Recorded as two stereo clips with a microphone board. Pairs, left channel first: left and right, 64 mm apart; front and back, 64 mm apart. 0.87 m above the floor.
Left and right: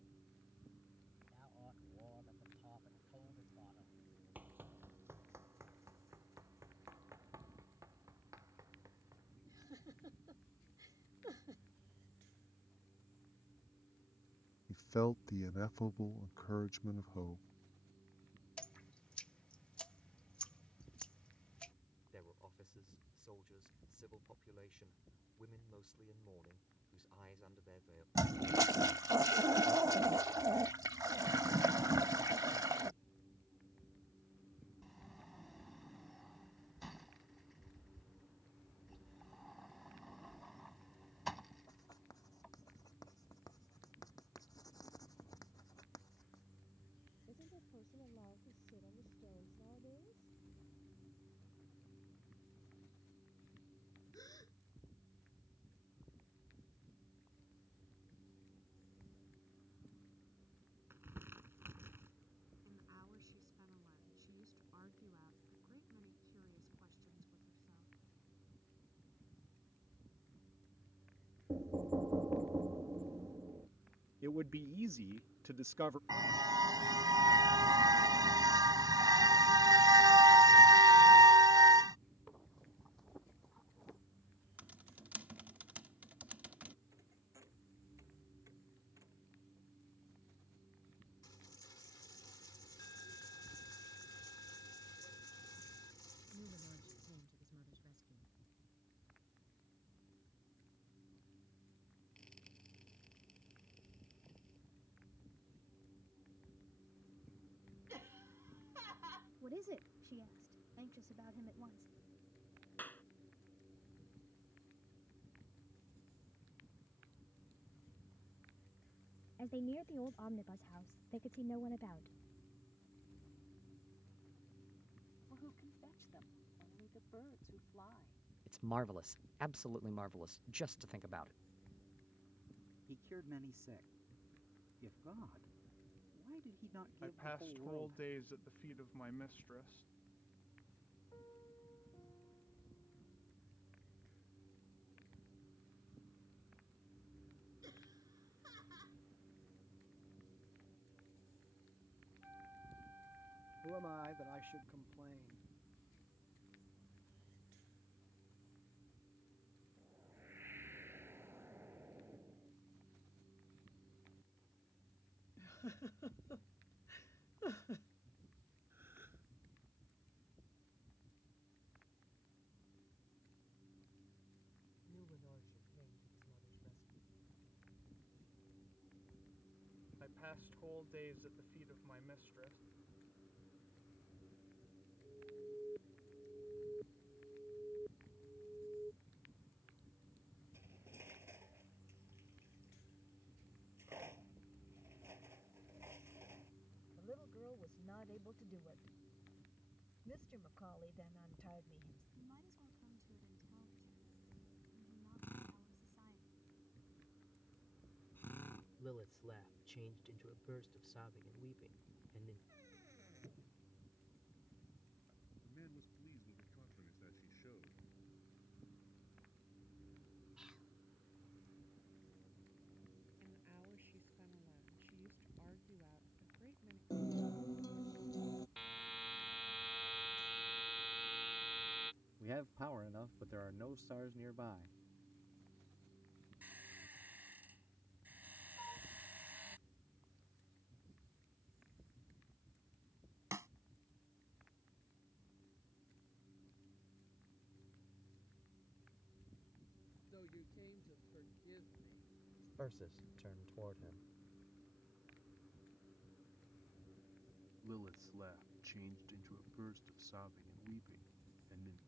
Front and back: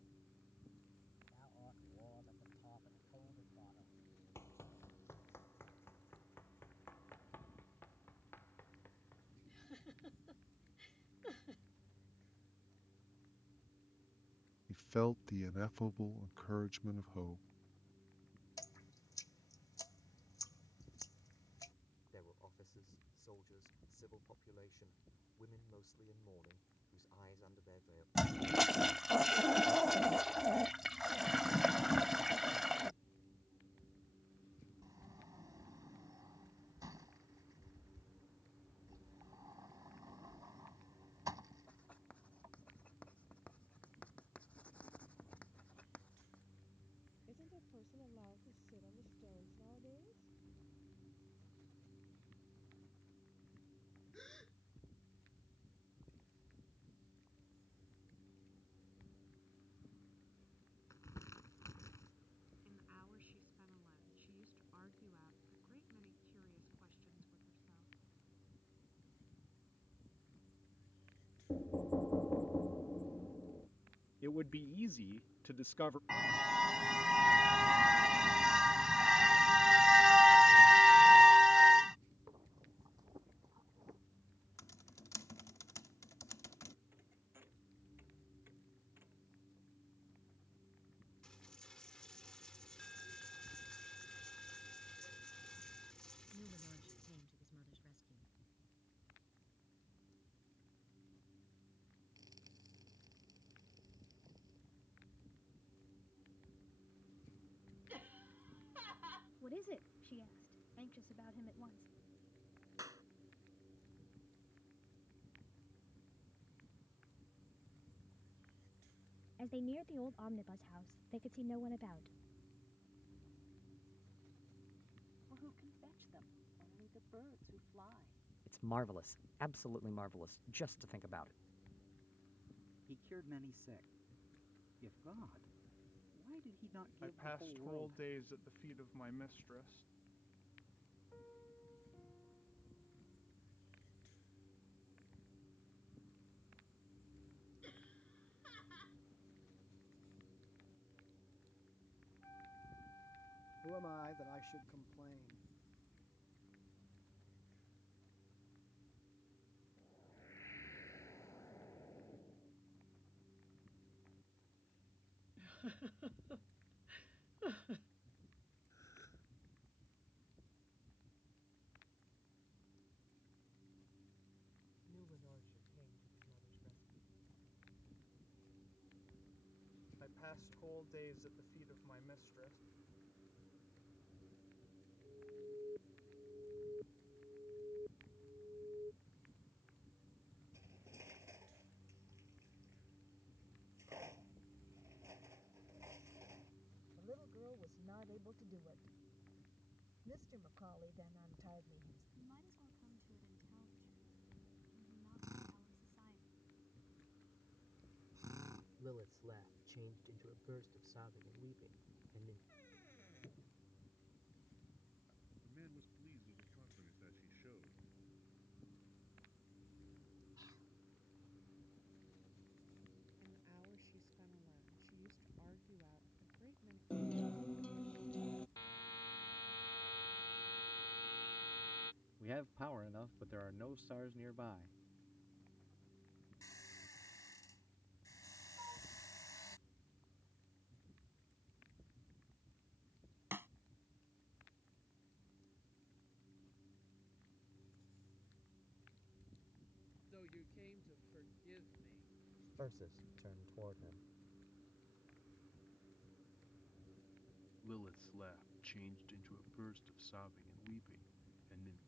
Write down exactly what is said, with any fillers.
Now arc wall at the top and hold at bottom. He felt the ineffable encouragement of hope. There were officers, soldiers, civil population, women mostly in mourning, whose eyes under their veil. Isn't a person allowed to sit on the stones nowadays? In the hours she spent alone, she used to argue out a great many curious questions with herself. It would be easy to discover Numenor just came to his mother's rescue. What is it? She asked, anxious about him at once. As they neared the old omnibus house, they could see no one about. Or who can fetch them? Only the birds who fly. It's marvelous, absolutely marvelous, just to think about it. He cured many sick. If God, why did he not give I passed the whole, whole days at the feet of my mistress. Who am I that I should complain? Numenor came to his mother's rescue. I passed whole days at the feet of my mistress. The little girl was not able to do it. Mister Macaulay then untied me him. You might as well come to it and tell the truth. You do not know our society. Lilith's laugh changed into a burst of sobbing and weeping, and in the man was pleased with the confidence that she showed. In the hours she spent alone, she used to argue out a great many... We have power enough, but there are no stars nearby. So you came to forgive me. Ursus turned toward him. Lilith's laugh changed into a burst of sobbing and weeping, and in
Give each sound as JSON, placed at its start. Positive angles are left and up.
{"t": 1.3, "sound": "a man speaking", "azimuth_deg": -15}
{"t": 4.3, "sound": "running footsteps", "azimuth_deg": -30}
{"t": 9.5, "sound": "a giggle", "azimuth_deg": -80}
{"t": 14.7, "sound": "a man speaking", "azimuth_deg": 95}
{"t": 18.6, "sound": "dripping", "azimuth_deg": 15}
{"t": 22.1, "sound": "a man speaking", "azimuth_deg": -15}
{"t": 28.1, "sound": "a toilet flushing", "azimuth_deg": -95}
{"t": 34.8, "sound": "a sliding door", "azimuth_deg": 180}
{"t": 41.7, "sound": "writing", "azimuth_deg": 70}
{"t": 47.3, "sound": "a woman speaking", "azimuth_deg": 95}
{"t": 54.1, "sound": "a gasp", "azimuth_deg": 80}
{"t": 60.9, "sound": "crumpling", "azimuth_deg": -40}
{"t": 62.6, "sound": "a woman speaking", "azimuth_deg": -115}
{"t": 67.1, "sound": "a thud", "azimuth_deg": -110}
{"t": 71.5, "sound": "knocking", "azimuth_deg": -60}
{"t": 74.2, "sound": "a man speaking", "azimuth_deg": -55}
{"t": 76.1, "sound": "a car horn", "azimuth_deg": -100}
{"t": 82.3, "sound": "breathing", "azimuth_deg": 170}
{"t": 84.6, "sound": "typing on a keyboard", "azimuth_deg": -25}
{"t": 86.9, "sound": "a thud", "azimuth_deg": -125}
{"t": 91.2, "sound": "a dropped coin", "azimuth_deg": 75}
{"t": 96.3, "sound": "a woman speaking", "azimuth_deg": -100}
{"t": 102.2, "sound": "frying", "azimuth_deg": 165}
{"t": 107.9, "sound": "laughter", "azimuth_deg": -125}
{"t": 109.4, "sound": "a woman speaking", "azimuth_deg": -65}
{"t": 112.8, "sound": "a clap", "azimuth_deg": 150}
{"t": 119.4, "sound": "a woman speaking", "azimuth_deg": 75}
{"t": 125.3, "sound": "a woman speaking", "azimuth_deg": 130}
{"t": 128.5, "sound": "a man speaking", "azimuth_deg": -25}
{"t": 132.9, "sound": "a man speaking", "azimuth_deg": -130}
{"t": 137.0, "sound": "a man speaking", "azimuth_deg": 45}
{"t": 141.1, "sound": "a piano", "azimuth_deg": 65}
{"t": 147.6, "sound": "laughter", "azimuth_deg": -70}
{"t": 152.2, "sound": "a flute", "azimuth_deg": -35}
{"t": 153.6, "sound": "a man speaking", "azimuth_deg": -35}
{"t": 159.8, "sound": "a whoosh", "azimuth_deg": -40}
{"t": 165.4, "sound": "a giggle", "azimuth_deg": 115}
{"t": 168.7, "sound": "a gasp", "azimuth_deg": -40}
{"t": 174.9, "sound": "a woman speaking", "azimuth_deg": 55}
{"t": 180.0, "sound": "a man speaking", "azimuth_deg": -30}
{"t": 185.0, "sound": "an alarm", "azimuth_deg": -175}
{"t": 190.5, "sound": "cutlery clinking", "azimuth_deg": -140}
{"t": 197.0, "sound": "a woman speaking", "azimuth_deg": 165}
{"t": 202.2, "sound": "a woman speaking", "azimuth_deg": -130}
{"t": 205.2, "sound": "a drill", "azimuth_deg": 145}
{"t": 208.8, "sound": "a man speaking", "azimuth_deg": 175}
{"t": 212.5, "sound": "a squeak", "azimuth_deg": -55}
{"t": 215.4, "sound": "a man speaking", "azimuth_deg": 125}
{"t": 220.4, "sound": "whispering", "azimuth_deg": -170}
{"t": 223.2, "sound": "a woman speaking", "azimuth_deg": -150}
{"t": 226.9, "sound": "a guitar", "azimuth_deg": 70}
{"t": 228.6, "sound": "a buzzer", "azimuth_deg": -5}
{"t": 232.2, "sound": "a man speaking", "azimuth_deg": -120}
{"t": 236.4, "sound": "a squeak", "azimuth_deg": -30}
{"t": 238.6, "sound": "a flute", "azimuth_deg": 160}
{"t": 243.3, "sound": "a snare drum", "azimuth_deg": -130}
{"t": 250.1, "sound": "a woman speaking", "azimuth_deg": 75}
{"t": 252.6, "sound": "a man speaking", "azimuth_deg": -175}
{"t": 257.6, "sound": "a man speaking", "azimuth_deg": -70}